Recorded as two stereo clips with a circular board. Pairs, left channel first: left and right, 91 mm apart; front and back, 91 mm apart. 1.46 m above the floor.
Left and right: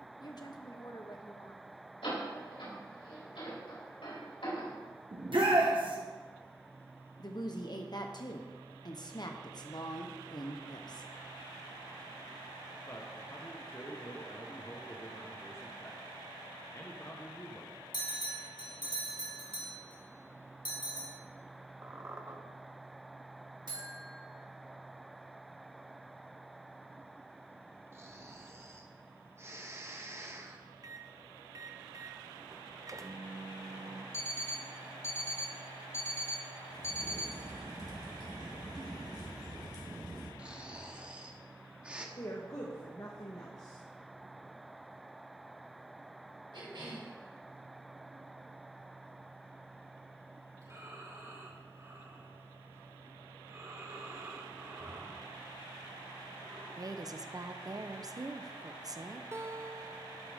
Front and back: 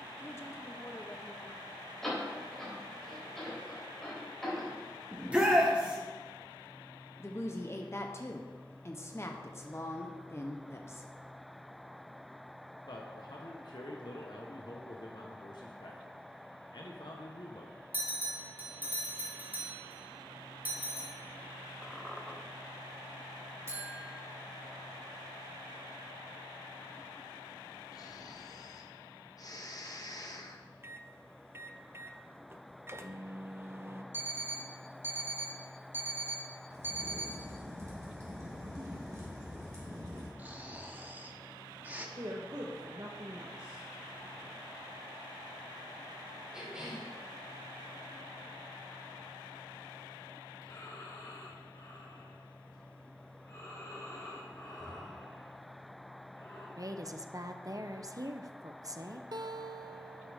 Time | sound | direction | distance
0.2 | a woman speaking | 55° left | 1.2 m
2.0 | a door slam | 85° left | 4 m
5.1 | a shout | 105° right | 1.2 m
7.2 | a woman speaking | 55° left | 0.8 m
12.9 | a man speaking | 30° left | 1.0 m
17.9 | a bell | 110° left | 2.5 m
21.8 | a squeak | 85° right | 0.9 m
23.7 | a buzzer | 120° right | 2 m
27.9 | snoring | 35° right | 1.0 m
30.8 | a microwave | 130° right | 0.6 m
34.1 | an alarm clock | 130° left | 0.9 m
36.7 | a crack | 130° right | 3.5 m
40.4 | snoring | 150° right | 0.9 m
42.2 | a woman speaking | 135° left | 1.2 m
46.5 | a cough | 100° right | 4.5 m
50.6 | breathing | 40° right | 5 m
56.8 | a woman speaking | 135° right | 0.6 m
59.3 | a guitar | 150° right | 0.6 m